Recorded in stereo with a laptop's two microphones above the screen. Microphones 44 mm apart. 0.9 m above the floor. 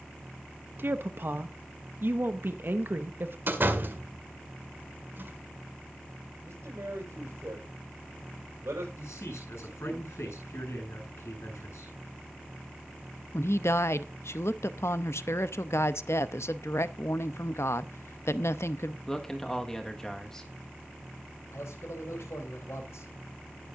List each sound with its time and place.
0.8 s a woman speaking: 55° right (ahead or behind), 1.1 m
3.5 s a door slam: 50° right (ahead or behind), 1.9 m
6.4 s a man speaking: 70° right (ahead or behind), 5 m
9.0 s a man speaking: 85° left, 9.5 m
13.3 s a woman speaking: 70° left (ahead or behind), 0.7 m
19.1 s a man speaking: 10° left (ahead or behind), 1.4 m
21.5 s a man speaking: 80° left, 3.5 m